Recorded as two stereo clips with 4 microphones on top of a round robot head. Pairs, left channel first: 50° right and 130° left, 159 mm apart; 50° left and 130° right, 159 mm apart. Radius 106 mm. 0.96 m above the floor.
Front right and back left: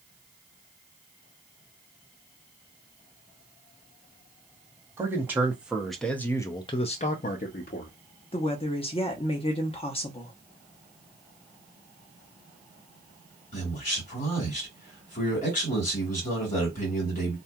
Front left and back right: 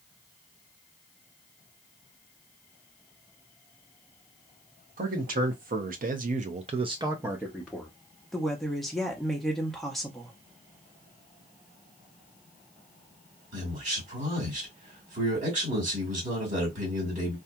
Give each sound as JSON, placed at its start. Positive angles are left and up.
{"t": 5.0, "sound": "a man speaking", "azimuth_deg": -160, "distance_m": 1.1}
{"t": 8.3, "sound": "a woman speaking", "azimuth_deg": -35, "distance_m": 0.7}
{"t": 13.5, "sound": "a man speaking", "azimuth_deg": -90, "distance_m": 1.6}